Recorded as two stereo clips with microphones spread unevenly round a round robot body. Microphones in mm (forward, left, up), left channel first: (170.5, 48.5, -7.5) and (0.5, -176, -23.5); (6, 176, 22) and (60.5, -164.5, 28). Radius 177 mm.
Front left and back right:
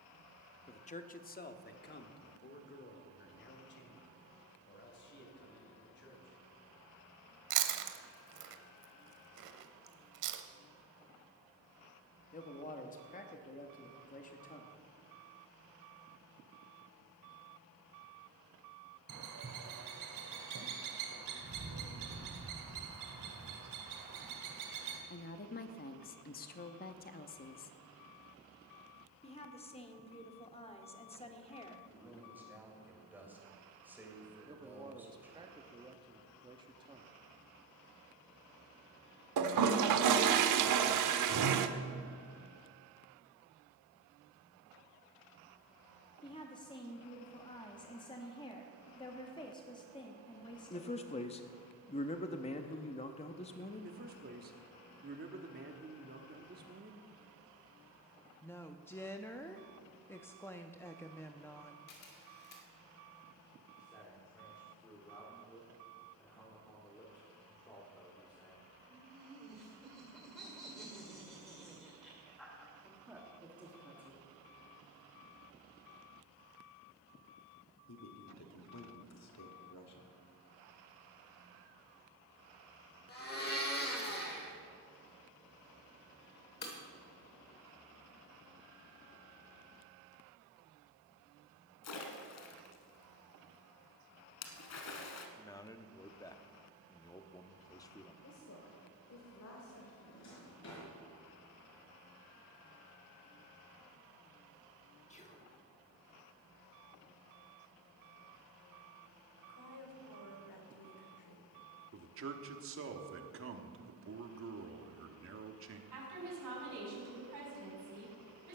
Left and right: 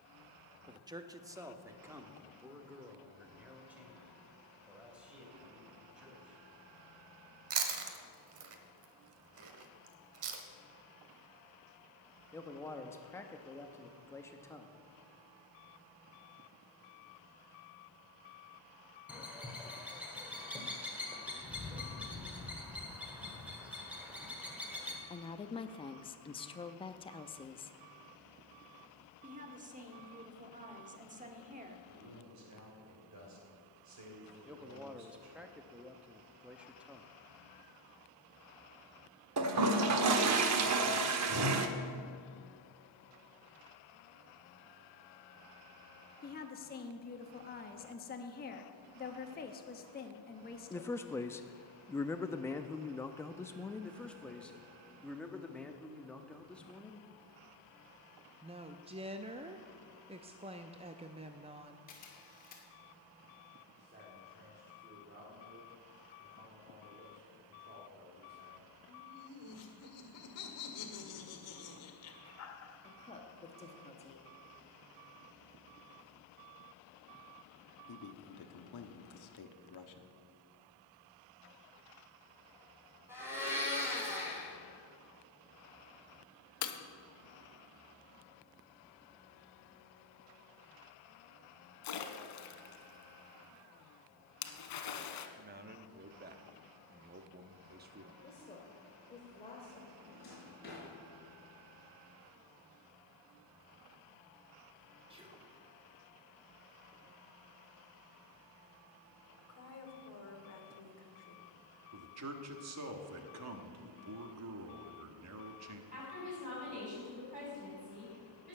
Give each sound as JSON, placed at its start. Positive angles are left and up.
{"t": 0.7, "sound": "a man speaking", "azimuth_deg": -10, "distance_m": 0.7}
{"t": 7.5, "sound": "chewing", "azimuth_deg": -130, "distance_m": 1.0}
{"t": 12.3, "sound": "a man speaking", "azimuth_deg": 30, "distance_m": 0.9}
{"t": 19.1, "sound": "a bird", "azimuth_deg": -165, "distance_m": 1.4}
{"t": 25.1, "sound": "a woman speaking", "azimuth_deg": 45, "distance_m": 0.6}
{"t": 29.2, "sound": "a woman speaking", "azimuth_deg": -15, "distance_m": 1.5}
{"t": 31.9, "sound": "a man speaking", "azimuth_deg": -45, "distance_m": 3.5}
{"t": 34.5, "sound": "a man speaking", "azimuth_deg": -165, "distance_m": 0.7}
{"t": 39.4, "sound": "a toilet flushing", "azimuth_deg": -125, "distance_m": 0.8}
{"t": 46.2, "sound": "a woman speaking", "azimuth_deg": 115, "distance_m": 1.0}
{"t": 50.7, "sound": "a man speaking", "azimuth_deg": 35, "distance_m": 0.5}
{"t": 53.8, "sound": "a man speaking", "azimuth_deg": -175, "distance_m": 0.8}
{"t": 58.4, "sound": "a woman speaking", "azimuth_deg": -25, "distance_m": 0.5}
{"t": 61.9, "sound": "a camera shutter", "azimuth_deg": 40, "distance_m": 2.5}
{"t": 63.8, "sound": "a man speaking", "azimuth_deg": -25, "distance_m": 2.0}
{"t": 68.9, "sound": "laughter", "azimuth_deg": 140, "distance_m": 1.7}
{"t": 72.8, "sound": "a woman speaking", "azimuth_deg": 155, "distance_m": 1.3}
{"t": 77.9, "sound": "a man speaking", "azimuth_deg": 80, "distance_m": 1.1}
{"t": 83.1, "sound": "a blender", "azimuth_deg": 0, "distance_m": 4.0}
{"t": 86.6, "sound": "breaking glass", "azimuth_deg": 115, "distance_m": 1.1}
{"t": 91.8, "sound": "a splash", "azimuth_deg": 80, "distance_m": 1.2}
{"t": 95.4, "sound": "a man speaking", "azimuth_deg": -25, "distance_m": 0.9}
{"t": 98.2, "sound": "a woman speaking", "azimuth_deg": 30, "distance_m": 2.0}
{"t": 100.0, "sound": "a drawer", "azimuth_deg": 40, "distance_m": 5.5}
{"t": 105.1, "sound": "whispering", "azimuth_deg": -10, "distance_m": 2.0}
{"t": 109.4, "sound": "a woman speaking", "azimuth_deg": 60, "distance_m": 2.0}
{"t": 111.9, "sound": "a man speaking", "azimuth_deg": -110, "distance_m": 1.2}
{"t": 115.9, "sound": "a woman speaking", "azimuth_deg": -150, "distance_m": 5.5}